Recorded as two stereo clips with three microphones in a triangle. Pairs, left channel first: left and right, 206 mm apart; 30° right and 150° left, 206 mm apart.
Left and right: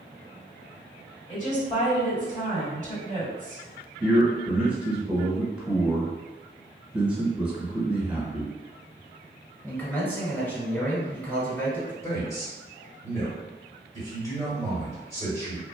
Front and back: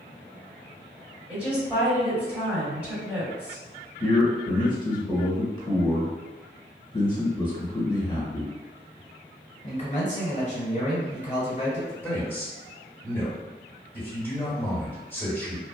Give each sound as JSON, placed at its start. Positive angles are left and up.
{"t": 1.3, "sound": "a woman speaking", "azimuth_deg": 70, "distance_m": 1.7}
{"t": 4.0, "sound": "a man speaking", "azimuth_deg": -15, "distance_m": 1.1}
{"t": 9.6, "sound": "a man speaking", "azimuth_deg": 10, "distance_m": 1.4}
{"t": 12.0, "sound": "a man speaking", "azimuth_deg": 35, "distance_m": 1.4}